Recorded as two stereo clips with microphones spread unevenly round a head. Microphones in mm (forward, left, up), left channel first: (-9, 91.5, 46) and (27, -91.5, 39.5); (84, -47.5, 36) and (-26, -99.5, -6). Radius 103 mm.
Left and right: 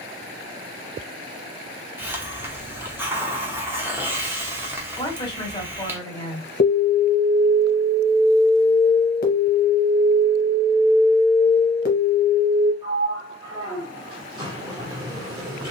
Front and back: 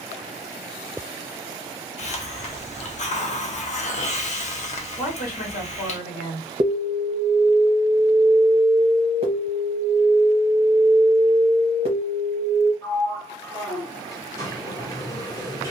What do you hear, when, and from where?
2.0 s a hiss: 5° right, 0.8 m
5.0 s a woman speaking: 35° left, 1.5 m
6.6 s an alarm: 135° left, 0.7 m
12.8 s a sliding door: 10° right, 1.2 m